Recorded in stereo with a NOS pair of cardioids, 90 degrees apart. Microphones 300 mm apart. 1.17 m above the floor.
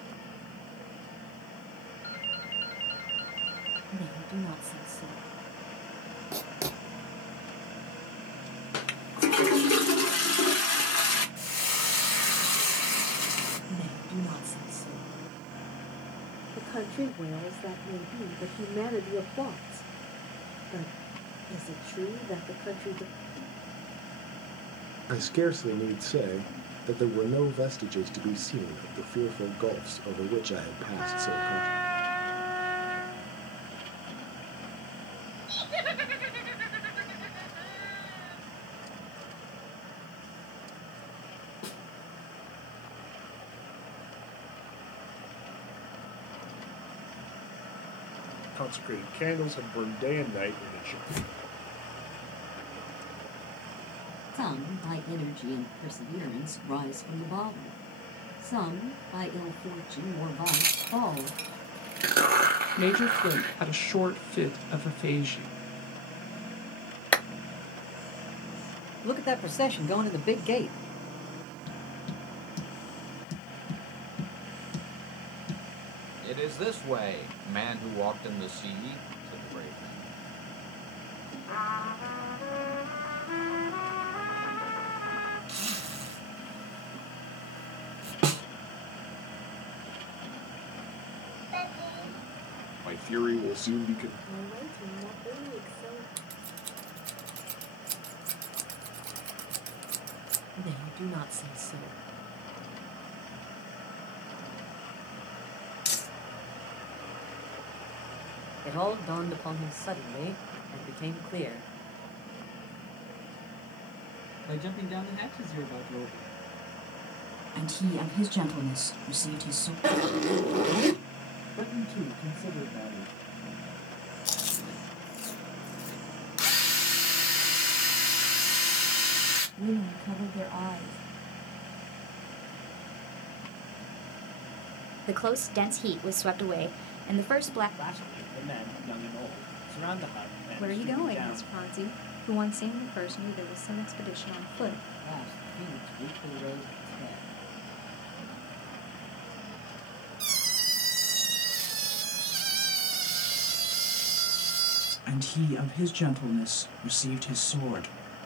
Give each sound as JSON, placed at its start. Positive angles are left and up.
{"t": 2.0, "sound": "a ringtone", "azimuth_deg": 10, "distance_m": 0.6}
{"t": 3.9, "sound": "a woman speaking", "azimuth_deg": -25, "distance_m": 0.9}
{"t": 6.3, "sound": "writing", "azimuth_deg": -10, "distance_m": 0.5}
{"t": 8.7, "sound": "a toilet flushing", "azimuth_deg": 55, "distance_m": 0.6}
{"t": 11.4, "sound": "frying", "azimuth_deg": 70, "distance_m": 1.0}
{"t": 13.7, "sound": "a woman speaking", "azimuth_deg": -25, "distance_m": 1.0}
{"t": 16.6, "sound": "a woman speaking", "azimuth_deg": 5, "distance_m": 0.6}
{"t": 25.1, "sound": "a man speaking", "azimuth_deg": -65, "distance_m": 0.5}
{"t": 31.0, "sound": "a trumpet", "azimuth_deg": 0, "distance_m": 0.9}
{"t": 35.5, "sound": "laughter", "azimuth_deg": -10, "distance_m": 0.9}
{"t": 41.6, "sound": "a snare drum", "azimuth_deg": 60, "distance_m": 0.6}
{"t": 48.5, "sound": "a man speaking", "azimuth_deg": 25, "distance_m": 0.6}
{"t": 51.1, "sound": "tearing paper", "azimuth_deg": 55, "distance_m": 0.8}
{"t": 54.3, "sound": "a woman speaking", "azimuth_deg": 65, "distance_m": 1.0}
{"t": 60.5, "sound": "a crack", "azimuth_deg": -30, "distance_m": 0.5}
{"t": 62.8, "sound": "a woman speaking", "azimuth_deg": 65, "distance_m": 0.9}
{"t": 67.1, "sound": "a clap", "azimuth_deg": 5, "distance_m": 0.7}
{"t": 69.0, "sound": "a man speaking", "azimuth_deg": 25, "distance_m": 0.6}
{"t": 71.7, "sound": "tapping", "azimuth_deg": 55, "distance_m": 0.9}
{"t": 76.2, "sound": "a man speaking", "azimuth_deg": -60, "distance_m": 0.7}
{"t": 81.5, "sound": "a trumpet", "azimuth_deg": 60, "distance_m": 0.7}
{"t": 85.5, "sound": "a zipper", "azimuth_deg": -20, "distance_m": 1.0}
{"t": 88.2, "sound": "a snare drum", "azimuth_deg": -60, "distance_m": 0.5}
{"t": 91.5, "sound": "a child speaking", "azimuth_deg": -20, "distance_m": 1.0}
{"t": 92.8, "sound": "a man speaking", "azimuth_deg": 60, "distance_m": 0.9}
{"t": 94.3, "sound": "a woman speaking", "azimuth_deg": -5, "distance_m": 0.8}
{"t": 96.2, "sound": "scissors", "azimuth_deg": -65, "distance_m": 0.5}
{"t": 100.6, "sound": "a woman speaking", "azimuth_deg": -45, "distance_m": 0.6}
{"t": 105.8, "sound": "crumpling", "azimuth_deg": 35, "distance_m": 0.6}
{"t": 108.6, "sound": "a man speaking", "azimuth_deg": 5, "distance_m": 0.7}
{"t": 114.5, "sound": "a man speaking", "azimuth_deg": 70, "distance_m": 1.0}
{"t": 117.5, "sound": "a woman speaking", "azimuth_deg": -15, "distance_m": 1.1}
{"t": 119.8, "sound": "a zipper", "azimuth_deg": -25, "distance_m": 0.8}
{"t": 121.6, "sound": "a man speaking", "azimuth_deg": 15, "distance_m": 0.8}
{"t": 124.2, "sound": "chewing", "azimuth_deg": 55, "distance_m": 0.6}
{"t": 126.4, "sound": "a drill", "azimuth_deg": 65, "distance_m": 0.7}
{"t": 129.6, "sound": "a woman speaking", "azimuth_deg": -15, "distance_m": 1.0}
{"t": 135.1, "sound": "a woman speaking", "azimuth_deg": -60, "distance_m": 0.6}
{"t": 137.8, "sound": "a man speaking", "azimuth_deg": 20, "distance_m": 0.8}
{"t": 140.6, "sound": "a woman speaking", "azimuth_deg": 55, "distance_m": 0.5}
{"t": 144.9, "sound": "a man speaking", "azimuth_deg": 65, "distance_m": 1.0}
{"t": 150.2, "sound": "a squeak", "azimuth_deg": -50, "distance_m": 0.5}
{"t": 155.1, "sound": "a woman speaking", "azimuth_deg": 45, "distance_m": 0.8}